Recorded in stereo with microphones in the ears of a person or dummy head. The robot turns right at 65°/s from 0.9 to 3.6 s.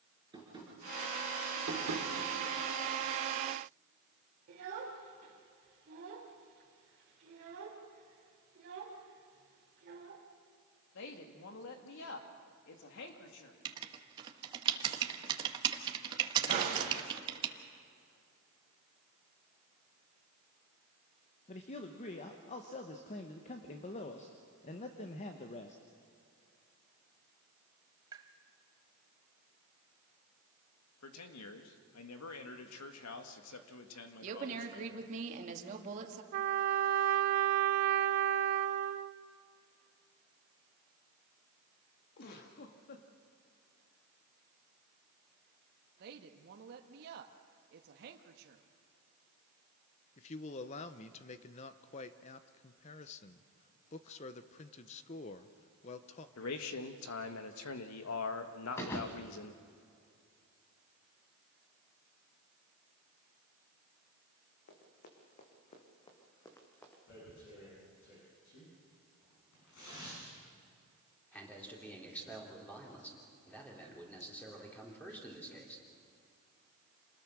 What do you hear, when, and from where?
0.3 s tapping: 35° right (ahead or behind), 6.5 m
1.7 s tapping: 85° right, 4 m; by 2.1 s 70° right (ahead or behind), 4 m
4.5 s a child speaking: 60° right (ahead or behind), 3 m
10.9 s a woman speaking: 60° left (ahead or behind), 2 m
13.7 s writing: 30° right (ahead or behind), 1.4 m
16.5 s a gunshot: 50° right (ahead or behind), 4.5 m
21.5 s a man speaking: 35° left (ahead or behind), 1.1 m
28.1 s tapping: 30° right (ahead or behind), 1.5 m
31.0 s a man speaking: 80° left, 1.7 m
34.2 s a woman speaking: 45° right (ahead or behind), 2 m
36.3 s a trumpet: 60° right (ahead or behind), 0.7 m
42.2 s a giggle: 50° left (ahead or behind), 1.7 m
46.0 s a woman speaking: 60° right (ahead or behind), 1.3 m
50.2 s a man speaking: 35° left (ahead or behind), 0.8 m
56.4 s a man speaking: 70° left (ahead or behind), 1.4 m
58.8 s a thud: 10° left (ahead or behind), 1.1 m
64.7 s running footsteps: 55° left (ahead or behind), 3.5 m; by 67.0 s centre (ahead or behind), 3 m
67.1 s tearing paper: 70° left (ahead or behind), 10 m
71.3 s a man speaking: 5° left (ahead or behind), 4 m